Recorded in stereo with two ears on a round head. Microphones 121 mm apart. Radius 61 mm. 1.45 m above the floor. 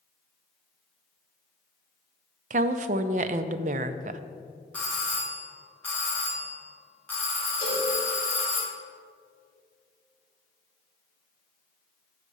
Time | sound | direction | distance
2.5 | a woman speaking | 60° right (ahead or behind) | 0.5 m
4.7 | a doorbell | 15° left (ahead or behind) | 2 m
7.6 | a cowbell | 45° left (ahead or behind) | 2.5 m